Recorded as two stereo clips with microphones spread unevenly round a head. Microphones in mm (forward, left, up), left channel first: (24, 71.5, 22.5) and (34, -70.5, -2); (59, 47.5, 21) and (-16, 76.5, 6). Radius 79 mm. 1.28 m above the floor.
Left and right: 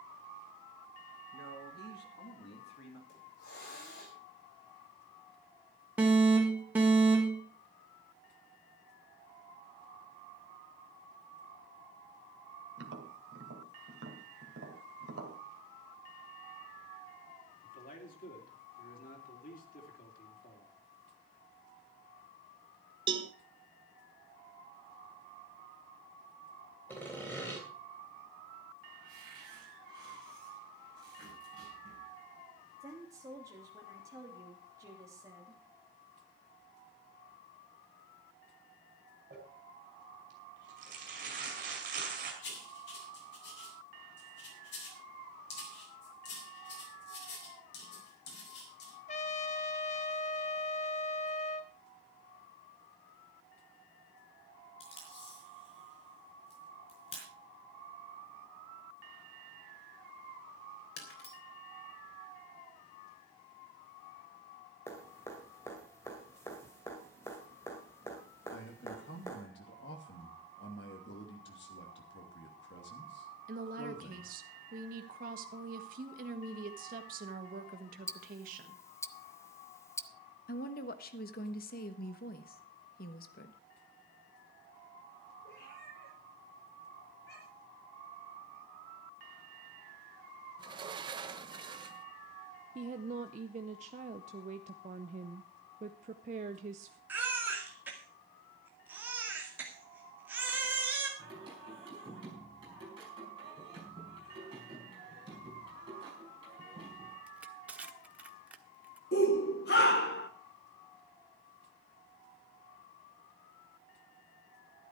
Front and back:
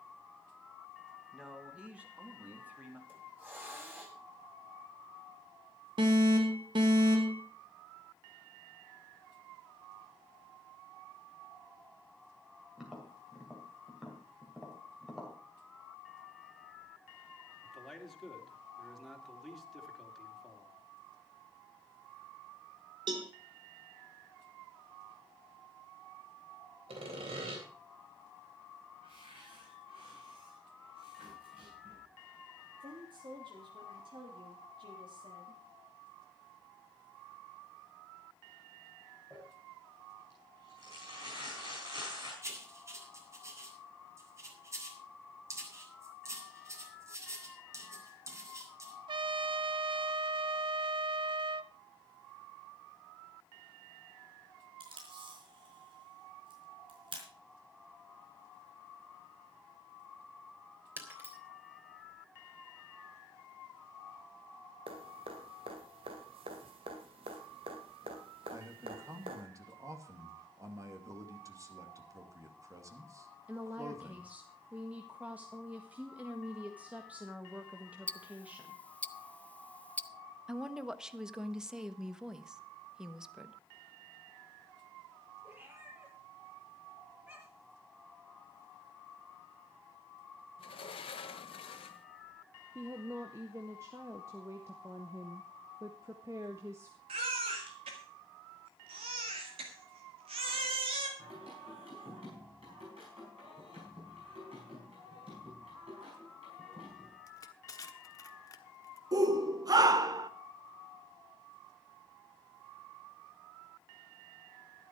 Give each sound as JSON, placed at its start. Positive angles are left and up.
{"t": 1.3, "sound": "a man speaking", "azimuth_deg": 80, "distance_m": 1.6}
{"t": 3.1, "sound": "a hiss", "azimuth_deg": 90, "distance_m": 5.0}
{"t": 6.0, "sound": "an alarm", "azimuth_deg": -165, "distance_m": 2.0}
{"t": 12.8, "sound": "tapping", "azimuth_deg": -105, "distance_m": 2.0}
{"t": 17.6, "sound": "a man speaking", "azimuth_deg": 65, "distance_m": 3.0}
{"t": 23.1, "sound": "a cowbell", "azimuth_deg": -145, "distance_m": 1.0}
{"t": 26.9, "sound": "sawing", "azimuth_deg": 170, "distance_m": 3.5}
{"t": 29.0, "sound": "a cupboard door", "azimuth_deg": -150, "distance_m": 5.5}
{"t": 32.8, "sound": "a woman speaking", "azimuth_deg": -155, "distance_m": 3.0}
{"t": 39.3, "sound": "crumpling", "azimuth_deg": -130, "distance_m": 5.0}
{"t": 42.4, "sound": "writing", "azimuth_deg": 105, "distance_m": 4.0}
{"t": 49.1, "sound": "a trumpet", "azimuth_deg": 135, "distance_m": 0.8}
{"t": 54.8, "sound": "tape being pulled", "azimuth_deg": 145, "distance_m": 4.5}
{"t": 61.0, "sound": "breaking glass", "azimuth_deg": 95, "distance_m": 3.5}
{"t": 64.9, "sound": "dripping", "azimuth_deg": 165, "distance_m": 2.5}
{"t": 68.5, "sound": "a man speaking", "azimuth_deg": 110, "distance_m": 2.5}
{"t": 73.5, "sound": "a woman speaking", "azimuth_deg": -120, "distance_m": 1.5}
{"t": 78.1, "sound": "ticking", "azimuth_deg": 35, "distance_m": 0.7}
{"t": 80.5, "sound": "a woman speaking", "azimuth_deg": 75, "distance_m": 1.3}
{"t": 85.4, "sound": "a cat meowing", "azimuth_deg": 95, "distance_m": 8.0}
{"t": 90.6, "sound": "a sliding door", "azimuth_deg": -25, "distance_m": 0.8}
{"t": 92.8, "sound": "a woman speaking", "azimuth_deg": -130, "distance_m": 0.6}
{"t": 97.1, "sound": "a baby crying", "azimuth_deg": -165, "distance_m": 2.0}
{"t": 101.2, "sound": "singing", "azimuth_deg": -150, "distance_m": 5.5}
{"t": 107.3, "sound": "crushing", "azimuth_deg": 0, "distance_m": 1.2}
{"t": 109.1, "sound": "a shout", "azimuth_deg": 125, "distance_m": 1.3}